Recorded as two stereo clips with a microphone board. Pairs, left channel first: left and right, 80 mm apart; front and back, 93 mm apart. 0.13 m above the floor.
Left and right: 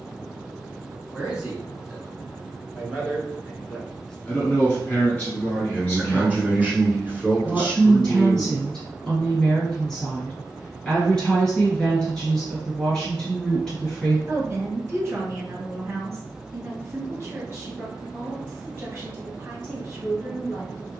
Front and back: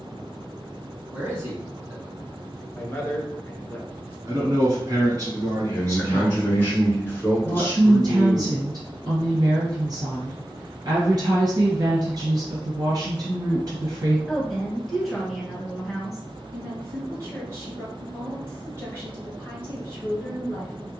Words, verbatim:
Where is he? My mother. I don't know if parents in the audience in imagination felt the Watchman Townsend, on the American side, advertised the advantages of the Washington route to the freight. Oh, Ben, do draw me another little house. In that simple church, she brought all subjection to the piety of children and life.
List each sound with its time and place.
1.1 s a man speaking: 170° right, 1.5 m
2.7 s a man speaking: 10° left, 1.1 m
4.3 s a man speaking: 150° left, 1.6 m
5.7 s a man speaking: 40° right, 1.2 m
7.4 s a woman speaking: 170° left, 2.0 m
14.3 s a woman speaking: 90° right, 1.4 m
16.5 s a woman speaking: 50° right, 1.7 m